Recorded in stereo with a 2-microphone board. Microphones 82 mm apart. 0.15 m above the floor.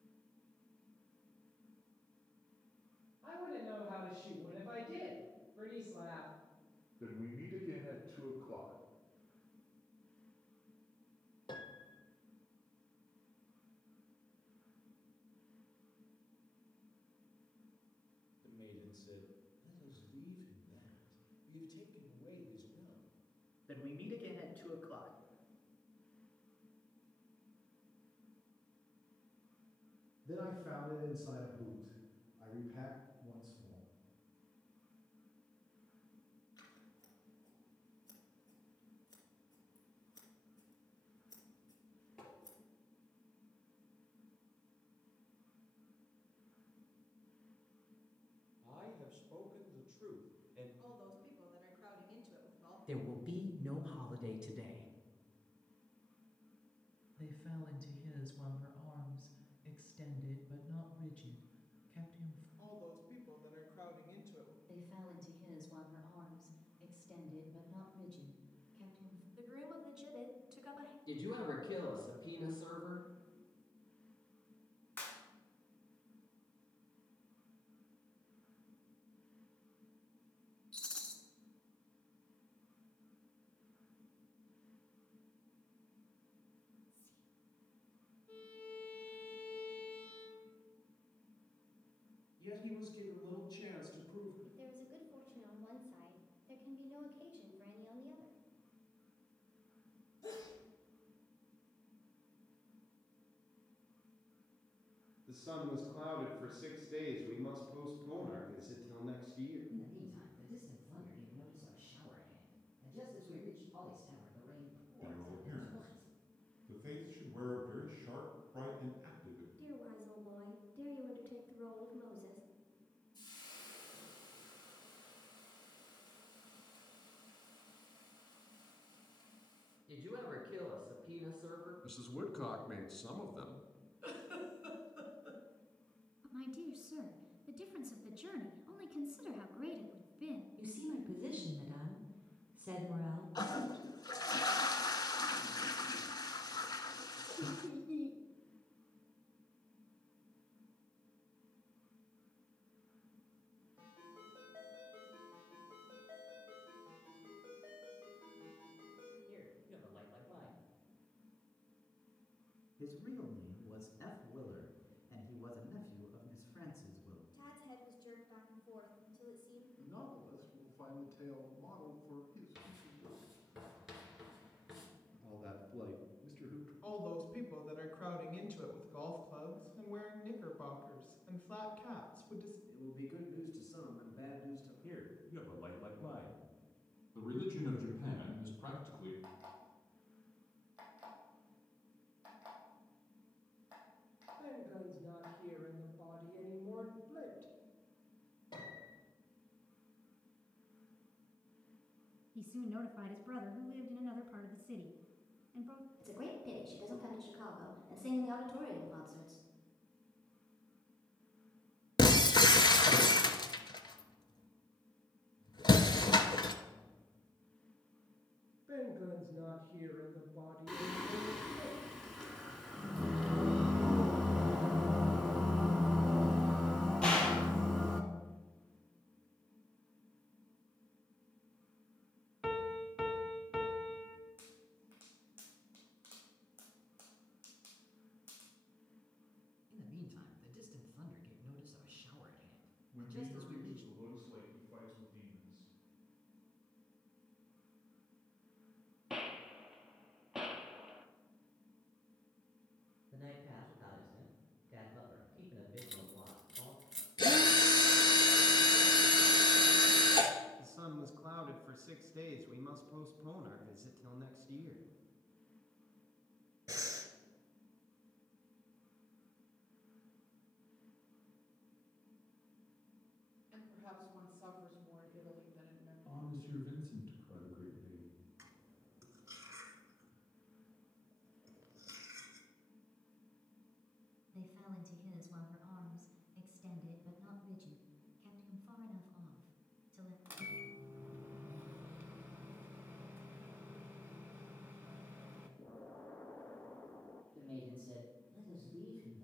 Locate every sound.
3.2 s a woman speaking: 15° right (ahead or behind), 4.5 m
7.0 s a man speaking: 15° left (ahead or behind), 2.5 m
11.5 s a piano: 80° left, 0.8 m
18.4 s a man speaking: 60° left (ahead or behind), 2.5 m
23.7 s a man speaking: 20° left (ahead or behind), 1.9 m
30.2 s a man speaking: 5° right (ahead or behind), 1.9 m
36.6 s scissors: 45° left (ahead or behind), 2.5 m
42.2 s tapping: 5° left (ahead or behind), 3 m
48.6 s a man speaking: 10° right (ahead or behind), 3 m
50.8 s a woman speaking: 10° right (ahead or behind), 2.0 m
52.9 s a woman speaking: 10° right (ahead or behind), 1.9 m
57.2 s a woman speaking: 10° left (ahead or behind), 1.5 m
62.6 s a woman speaking: 35° left (ahead or behind), 2.0 m
64.7 s a woman speaking: 10° left (ahead or behind), 4 m
69.3 s a woman speaking: 10° right (ahead or behind), 1.5 m
71.1 s a woman speaking: 55° left (ahead or behind), 2.5 m
75.0 s a clap: 20° left (ahead or behind), 1.3 m
80.7 s a rattle: 10° left (ahead or behind), 1.1 m
86.9 s whispering: 20° left (ahead or behind), 1.3 m
88.3 s a violin: 20° left (ahead or behind), 1.0 m
92.4 s a woman speaking: 60° left (ahead or behind), 3 m
94.5 s a woman speaking: 20° right (ahead or behind), 2.5 m
100.2 s a sneeze: 45° left (ahead or behind), 2.5 m
105.3 s a man speaking: centre (ahead or behind), 2.0 m
109.7 s a man speaking: 25° right (ahead or behind), 4 m
115.0 s a man speaking: 20° right (ahead or behind), 2.5 m
119.6 s a woman speaking: 25° left (ahead or behind), 2.5 m
123.1 s frying: 60° left (ahead or behind), 3 m
129.9 s a woman speaking: 15° right (ahead or behind), 1.5 m
131.8 s a man speaking: 5° left (ahead or behind), 1.3 m
134.0 s a giggle: 15° right (ahead or behind), 1.8 m
136.2 s a woman speaking: 5° right (ahead or behind), 1.4 m
140.6 s a woman speaking: 20° right (ahead or behind), 1.2 m
143.3 s a toilet flushing: 55° left (ahead or behind), 0.5 m
147.4 s laughter: 20° left (ahead or behind), 1.1 m
153.8 s a ringtone: 20° right (ahead or behind), 4 m
159.3 s a man speaking: 5° left (ahead or behind), 3.5 m
162.8 s a man speaking: 35° left (ahead or behind), 2 m
167.3 s a woman speaking: 60° left (ahead or behind), 2.5 m
169.8 s a man speaking: 35° left (ahead or behind), 2 m
172.6 s writing: 5° right (ahead or behind), 2.5 m
175.1 s a man speaking: 5° left (ahead or behind), 2.5 m
176.8 s a woman speaking: 15° left (ahead or behind), 1.6 m
182.7 s a man speaking: 45° left (ahead or behind), 2.5 m
184.8 s a man speaking: 25° left (ahead or behind), 1.4 m
187.2 s a man speaking: 30° left (ahead or behind), 3.5 m
189.2 s an alarm clock: 20° right (ahead or behind), 3.5 m
194.4 s a woman speaking: 25° left (ahead or behind), 3.5 m
198.5 s a piano: 60° left (ahead or behind), 2.5 m
202.3 s a woman speaking: 20° right (ahead or behind), 1.3 m
206.0 s a woman speaking: centre (ahead or behind), 1.7 m
212.0 s breaking glass: 65° left (ahead or behind), 0.7 m
218.7 s a woman speaking: 30° right (ahead or behind), 3 m
220.7 s singing: centre (ahead or behind), 1.4 m
227.0 s a gunshot: 10° left (ahead or behind), 1.4 m
232.4 s a piano: 5° right (ahead or behind), 0.8 m
234.4 s a pop: 25° right (ahead or behind), 3 m
239.7 s a man speaking: 20° right (ahead or behind), 1.7 m
242.9 s a man speaking: 20° right (ahead or behind), 2.5 m
249.1 s a gunshot: 5° right (ahead or behind), 0.8 m
253.1 s a man speaking: 15° right (ahead or behind), 2.0 m
255.8 s keys jangling: 5° left (ahead or behind), 1.6 m
257.2 s a drill: 65° left (ahead or behind), 1.2 m
260.6 s a man speaking: 35° right (ahead or behind), 1.5 m
266.7 s breathing: 45° right (ahead or behind), 1.0 m
273.5 s a woman speaking: 15° right (ahead or behind), 4 m
276.1 s a man speaking: 30° left (ahead or behind), 3.5 m
278.4 s cutlery clinking: 35° right (ahead or behind), 1.1 m
284.3 s a woman speaking: 15° right (ahead or behind), 1.6 m
290.2 s a microwave: 25° right (ahead or behind), 1.0 m
295.6 s an explosion: 25° left (ahead or behind), 0.7 m
297.3 s a man speaking: 5° left (ahead or behind), 4.5 m